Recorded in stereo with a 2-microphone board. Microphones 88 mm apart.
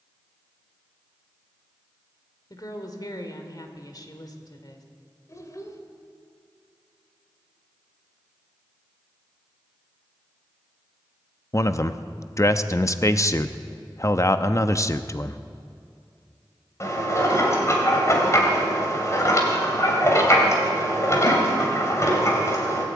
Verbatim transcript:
The girl was very unhappy as she listened to this. One of them, dressed in a spacesuit, held out another suit to him.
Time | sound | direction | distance
2.5 | a woman speaking | 45° left (ahead or behind) | 1.9 m
5.3 | a child speaking | 35° left (ahead or behind) | 2 m
11.5 | a man speaking | 35° left (ahead or behind) | 0.6 m
16.8 | dishes clattering | 35° left (ahead or behind) | 2.5 m